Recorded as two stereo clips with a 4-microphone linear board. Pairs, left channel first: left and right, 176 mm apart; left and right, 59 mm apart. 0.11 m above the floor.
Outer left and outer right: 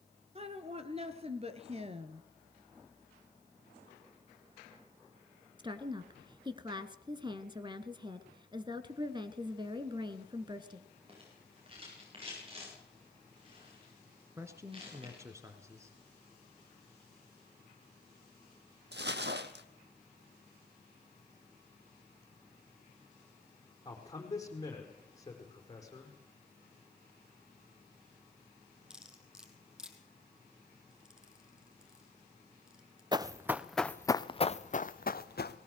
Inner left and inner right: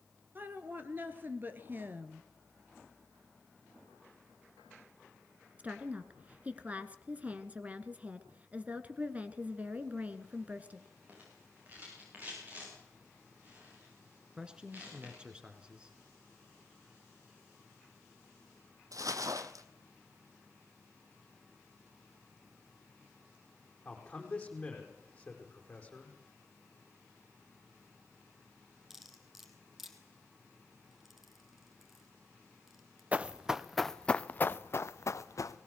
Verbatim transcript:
I don't want nothing but him. Starting up, he clasped his hands around his head as though to prevent his very brain from bursting. Questions and exercises. I'll come this minute, said the professor.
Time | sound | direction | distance
0.3 | a woman speaking | 35° right (ahead or behind) | 1.5 m
5.6 | a woman speaking | 25° right (ahead or behind) | 1.1 m
11.1 | a rattle | 30° right (ahead or behind) | 9.5 m
14.4 | a man speaking | 15° right (ahead or behind) | 1.4 m
18.9 | crumpling | 75° right (ahead or behind) | 1.0 m
23.9 | a man speaking | 20° left (ahead or behind) | 5 m
28.9 | cutlery clinking | 5° right (ahead or behind) | 2.5 m
33.1 | running footsteps | 25° right (ahead or behind) | 0.8 m